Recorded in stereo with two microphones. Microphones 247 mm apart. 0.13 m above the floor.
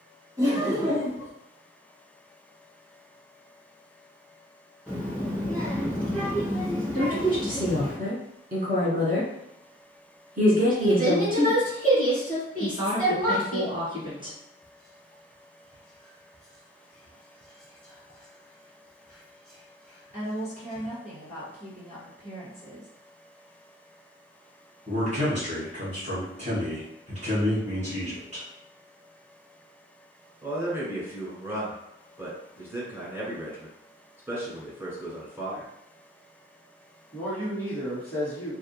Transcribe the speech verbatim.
Don't you wish to see Arthur? Inquired Mother. He is getting his own into the most hideous of beasts there might be. Occupant. Animals care nothing about keeping up appearances. The word chemistry comes from chemi, and chemi means Egypt. Well, there may be a few who run, but there's that kind in every regiment, especially when it first goes on fire. Nor you neither, says you.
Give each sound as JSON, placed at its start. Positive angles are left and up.
{"t": 0.4, "sound": "laughter", "side_deg": -15, "distance_m": 1.4}
{"t": 4.9, "sound": "a child speaking", "side_deg": -10, "distance_m": 1.2}
{"t": 7.0, "sound": "a woman speaking", "side_deg": -35, "distance_m": 1.4}
{"t": 10.8, "sound": "a woman speaking", "side_deg": -35, "distance_m": 1.9}
{"t": 12.6, "sound": "a woman speaking", "side_deg": -20, "distance_m": 1.6}
{"t": 14.6, "sound": "whispering", "side_deg": 0, "distance_m": 1.3}
{"t": 20.1, "sound": "a woman speaking", "side_deg": 10, "distance_m": 1.8}
{"t": 24.9, "sound": "a man speaking", "side_deg": -30, "distance_m": 1.5}
{"t": 30.4, "sound": "a man speaking", "side_deg": -10, "distance_m": 1.1}
{"t": 37.1, "sound": "a man speaking", "side_deg": 5, "distance_m": 1.6}